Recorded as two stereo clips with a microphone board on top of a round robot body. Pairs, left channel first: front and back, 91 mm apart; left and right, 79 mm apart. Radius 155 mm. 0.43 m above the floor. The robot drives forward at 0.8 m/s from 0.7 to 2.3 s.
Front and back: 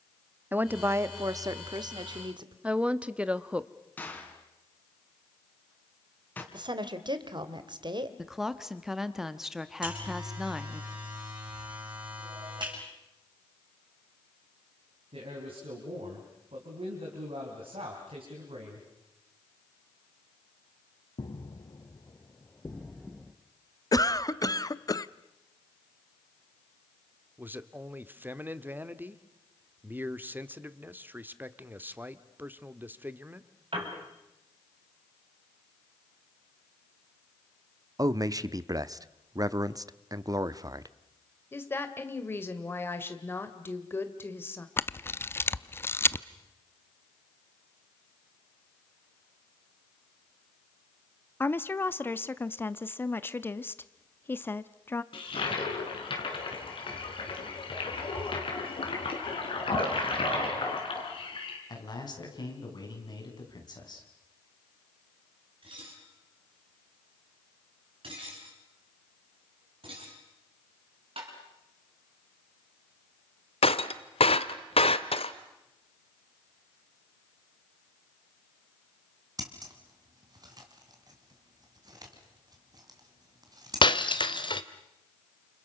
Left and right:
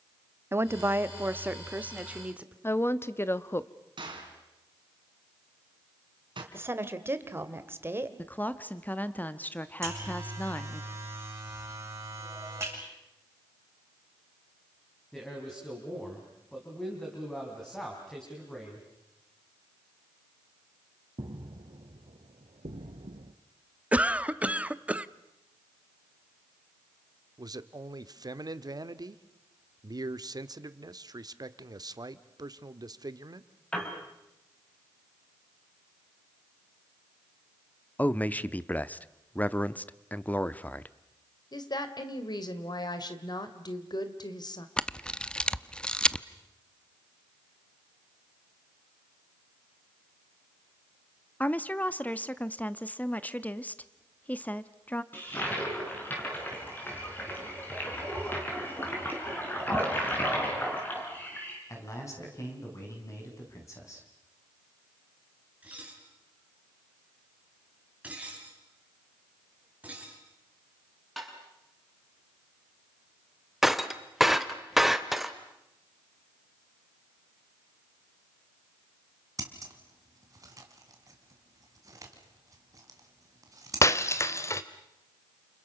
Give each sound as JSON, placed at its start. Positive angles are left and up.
{"t": 0.5, "sound": "a woman speaking", "azimuth_deg": -125, "distance_m": 1.3}
{"t": 2.6, "sound": "a woman speaking", "azimuth_deg": 115, "distance_m": 1.1}
{"t": 4.0, "sound": "a gunshot", "azimuth_deg": -70, "distance_m": 3.5}
{"t": 6.5, "sound": "a woman speaking", "azimuth_deg": -150, "distance_m": 2.0}
{"t": 8.2, "sound": "a woman speaking", "azimuth_deg": 105, "distance_m": 1.3}
{"t": 9.8, "sound": "a buzzer", "azimuth_deg": -145, "distance_m": 7.0}
{"t": 15.1, "sound": "a man speaking", "azimuth_deg": 175, "distance_m": 4.5}
{"t": 21.2, "sound": "footsteps", "azimuth_deg": -45, "distance_m": 2.0}
{"t": 23.9, "sound": "a cough", "azimuth_deg": -20, "distance_m": 1.0}
{"t": 27.4, "sound": "a man speaking", "azimuth_deg": -115, "distance_m": 1.3}
{"t": 33.7, "sound": "a piano", "azimuth_deg": 165, "distance_m": 5.0}
{"t": 38.0, "sound": "a man speaking", "azimuth_deg": 155, "distance_m": 1.0}
{"t": 41.5, "sound": "a woman speaking", "azimuth_deg": 65, "distance_m": 2.5}
{"t": 44.8, "sound": "a camera shutter", "azimuth_deg": 25, "distance_m": 0.8}
{"t": 51.4, "sound": "a woman speaking", "azimuth_deg": 40, "distance_m": 1.1}
{"t": 55.1, "sound": "a toilet flushing", "azimuth_deg": 25, "distance_m": 5.0}
{"t": 61.7, "sound": "a man speaking", "azimuth_deg": 40, "distance_m": 6.0}
{"t": 65.6, "sound": "dishes clattering", "azimuth_deg": -160, "distance_m": 5.5}
{"t": 71.2, "sound": "tapping", "azimuth_deg": 180, "distance_m": 7.5}
{"t": 73.6, "sound": "breaking glass", "azimuth_deg": 0, "distance_m": 0.8}
{"t": 79.4, "sound": "scissors", "azimuth_deg": -135, "distance_m": 3.0}
{"t": 83.8, "sound": "breaking glass", "azimuth_deg": 35, "distance_m": 0.8}